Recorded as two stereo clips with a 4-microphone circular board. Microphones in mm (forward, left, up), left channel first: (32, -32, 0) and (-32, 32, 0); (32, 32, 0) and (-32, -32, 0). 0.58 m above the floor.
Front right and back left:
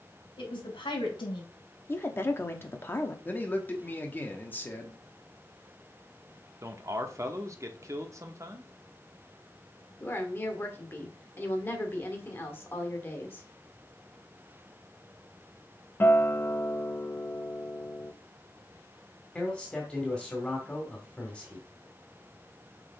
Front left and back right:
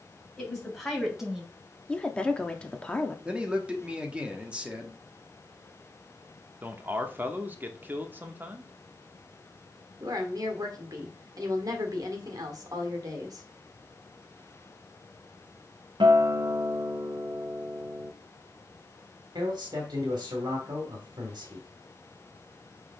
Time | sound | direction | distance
0.4 | a woman speaking | 40° right | 3 m
1.9 | a woman speaking | 20° right | 1.0 m
3.2 | a man speaking | 75° right | 1.2 m
6.6 | a man speaking | 165° left | 1.0 m
10.0 | a woman speaking | 105° right | 1.7 m
16.0 | a guitar | 105° right | 0.8 m
19.4 | a man speaking | 115° right | 1.7 m